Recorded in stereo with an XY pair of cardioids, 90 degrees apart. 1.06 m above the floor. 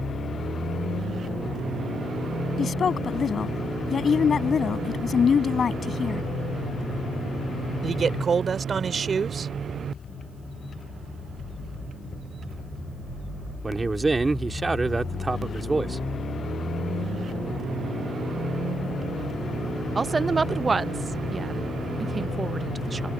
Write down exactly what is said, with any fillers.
He spoke but little, yet even that little, it was a new delight to hear. Did he get coal dust on his shoes? When he was in, he shouted at the top of his voice. I'll send them up at once, he added, and came forward into the shop.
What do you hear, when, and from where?
2.6 s a woman speaking: 50° left
7.8 s a man speaking: 45° right
13.6 s a man speaking: 20° right
19.9 s a woman speaking: 30° right